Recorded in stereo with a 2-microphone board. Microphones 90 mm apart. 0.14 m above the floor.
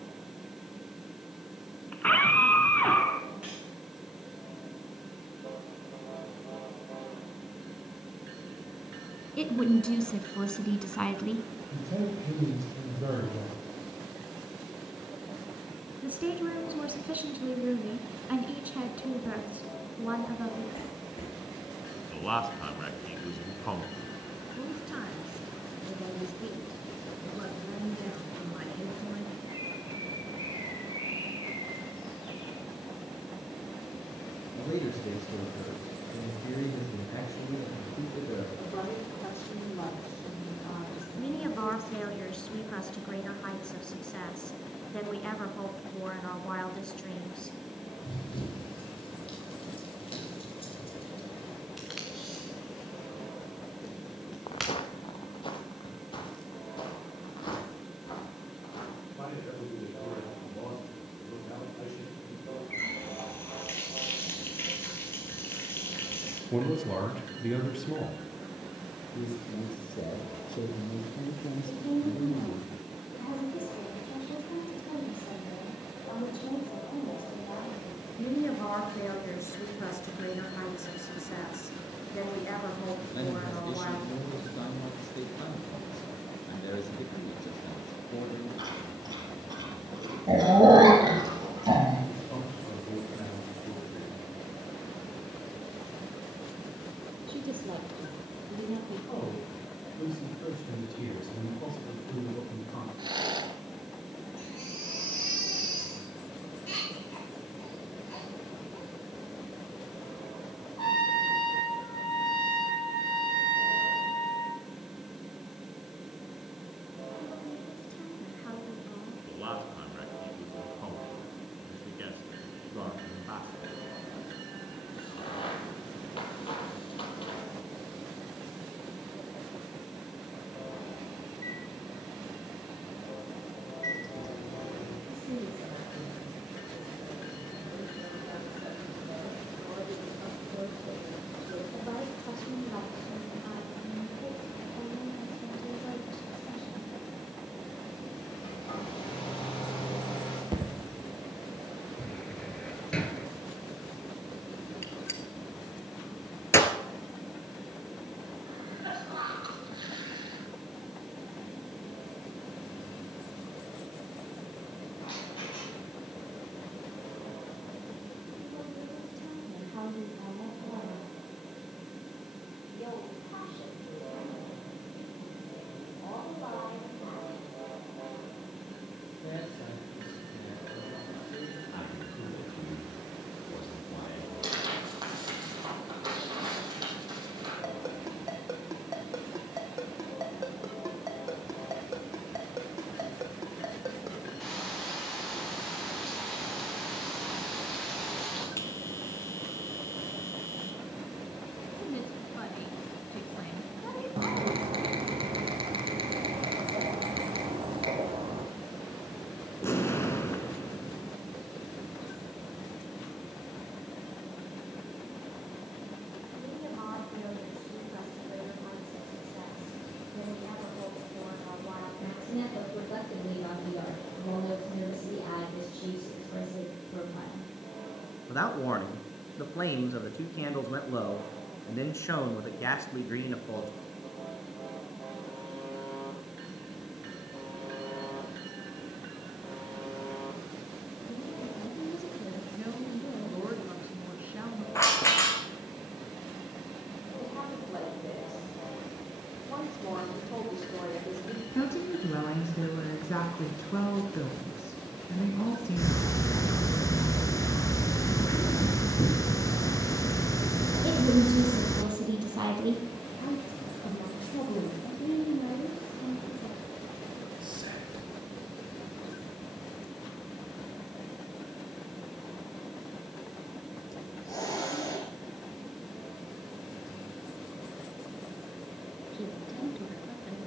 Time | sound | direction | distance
1.9 | a scream | 15° left (ahead or behind) | 1.3 m
3.4 | cutlery clinking | 10° right (ahead or behind) | 7 m
9.4 | a woman speaking | 10° left (ahead or behind) | 1.0 m
11.7 | a man speaking | 35° right (ahead or behind) | 3 m
16.0 | a woman speaking | 15° right (ahead or behind) | 1.7 m
20.7 | a cough | 70° left (ahead or behind) | 9 m
22.1 | a man speaking | 5° left (ahead or behind) | 1.3 m
24.6 | a woman speaking | 10° right (ahead or behind) | 2.0 m
29.4 | a bird | 65° left (ahead or behind) | 3.5 m
34.5 | a man speaking | 40° left (ahead or behind) | 2.5 m
38.6 | a woman speaking | 25° left (ahead or behind) | 5 m
41.2 | a woman speaking | 10° left (ahead or behind) | 1.5 m
48.0 | running footsteps | 60° left (ahead or behind) | 3.5 m
51.8 | tape being pulled | centre (ahead or behind) | 2.5 m
54.5 | footsteps | 85° left | 0.7 m
59.2 | a man speaking | 30° left (ahead or behind) | 7 m
62.7 | a running tap | 25° left (ahead or behind) | 2 m
66.5 | a man speaking | 5° left (ahead or behind) | 2.5 m
69.2 | a man speaking | 60° left (ahead or behind) | 3 m
71.7 | a woman speaking | 70° left (ahead or behind) | 8 m
78.2 | a woman speaking | 30° left (ahead or behind) | 2.5 m
83.0 | a man speaking | 45° left (ahead or behind) | 2.5 m
88.6 | chewing | 45° right (ahead or behind) | 4 m
92.1 | a man speaking | 25° left (ahead or behind) | 7.5 m
97.3 | a woman speaking | 65° right (ahead or behind) | 3 m
99.1 | a man speaking | 50° left (ahead or behind) | 7 m
103.0 | a rattle | 55° right (ahead or behind) | 1.1 m
104.4 | a baby crying | 25° left (ahead or behind) | 8.5 m
110.8 | a trumpet | 60° left (ahead or behind) | 5 m
117.2 | a woman speaking | 10° left (ahead or behind) | 1.8 m
119.3 | a man speaking | 20° right (ahead or behind) | 2 m
124.9 | a crack | 75° left (ahead or behind) | 2 m
131.3 | a microwave | 40° left (ahead or behind) | 1.9 m
135.1 | a woman speaking | 50° right (ahead or behind) | 4.5 m
141.7 | a woman speaking | 5° left (ahead or behind) | 5.5 m
148.4 | a hair dryer | 60° left (ahead or behind) | 8 m
150.5 | a thud | 55° right (ahead or behind) | 2.0 m
152.0 | a cupboard door | 10° left (ahead or behind) | 1.8 m
154.8 | a gunshot | 30° left (ahead or behind) | 1.4 m
158.5 | a cough | 55° right (ahead or behind) | 3 m
165.0 | a rattle | 65° left (ahead or behind) | 5.5 m
168.4 | a woman speaking | 40° right (ahead or behind) | 5 m
172.7 | a woman speaking | 75° left (ahead or behind) | 8 m
179.1 | a man speaking | 65° left (ahead or behind) | 3.5 m
181.7 | a man speaking | 75° left (ahead or behind) | 5.5 m
184.4 | tearing paper | 50° right (ahead or behind) | 5 m
187.6 | a ringtone | 40° right (ahead or behind) | 2.5 m
194.4 | frying | 5° left (ahead or behind) | 3.5 m
198.6 | a bell | 30° left (ahead or behind) | 1.2 m
201.7 | a woman speaking | 20° left (ahead or behind) | 1.2 m
204.2 | typing on a keyboard | 80° right | 2.0 m
209.6 | an explosion | 30° left (ahead or behind) | 1.4 m
216.4 | a woman speaking | 20° right (ahead or behind) | 6.5 m
222.0 | a woman speaking | 75° left (ahead or behind) | 5.5 m
228.3 | a man speaking | 35° left (ahead or behind) | 1.2 m
235.2 | a buzzer | 20° left (ahead or behind) | 4 m
241.0 | a woman speaking | 40° left (ahead or behind) | 3.5 m
242.6 | a woman speaking | 20° right (ahead or behind) | 1.6 m
244.8 | a rattle | 30° left (ahead or behind) | 2.5 m
247.2 | a woman speaking | 5° left (ahead or behind) | 6.5 m
251.5 | a woman speaking | 30° left (ahead or behind) | 1.6 m
255.8 | ticking | 35° left (ahead or behind) | 1.2 m
260.8 | a woman speaking | 50° right (ahead or behind) | 4 m
263.1 | a woman speaking | 75° left (ahead or behind) | 5.5 m
264.8 | a woman speaking | 65° left (ahead or behind) | 4 m
267.4 | whispering | 60° right (ahead or behind) | 2.5 m
273.9 | a hiss | 40° left (ahead or behind) | 3 m
279.1 | a woman speaking | centre (ahead or behind) | 2.5 m